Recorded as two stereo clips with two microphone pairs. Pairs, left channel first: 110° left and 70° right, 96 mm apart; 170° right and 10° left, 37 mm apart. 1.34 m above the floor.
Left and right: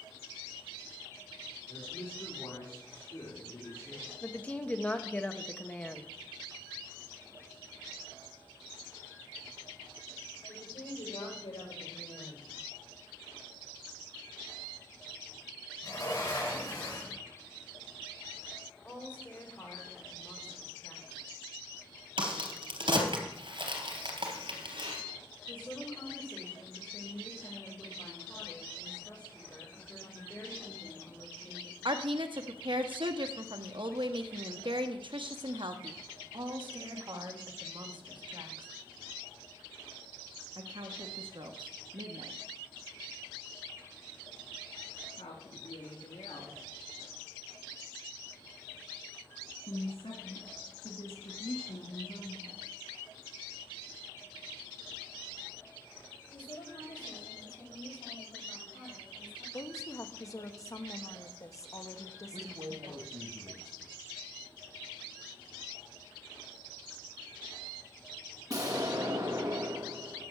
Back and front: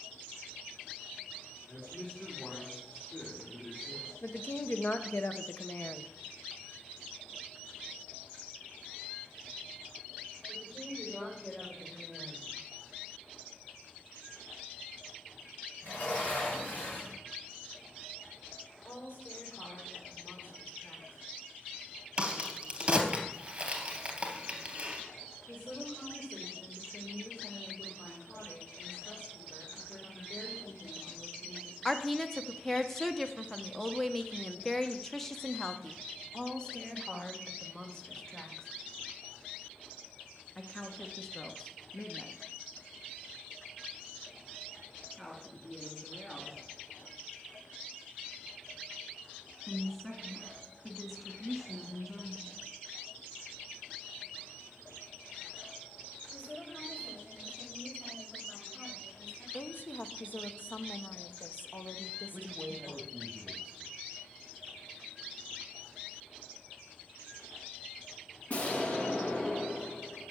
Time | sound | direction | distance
1.7 | a man speaking | 145° left | 5 m
4.2 | a woman speaking | 175° right | 1.1 m
10.5 | a woman speaking | 115° left | 7 m
15.8 | a sliding door | 160° left | 5.5 m
18.8 | a woman speaking | straight behind | 3.5 m
22.2 | a crack | 50° right | 2.5 m
25.5 | a woman speaking | 175° left | 4 m
31.9 | a woman speaking | 90° right | 1.0 m
36.3 | a woman speaking | 100° right | 1.6 m
40.5 | a woman speaking | 95° right | 1.0 m
45.2 | a woman speaking | 105° left | 3 m
49.7 | a woman speaking | 100° left | 2 m
56.3 | a woman speaking | 150° left | 8 m
59.5 | a woman speaking | 165° left | 1.0 m
62.3 | a man speaking | 55° right | 1.9 m
68.5 | an explosion | 115° right | 2.0 m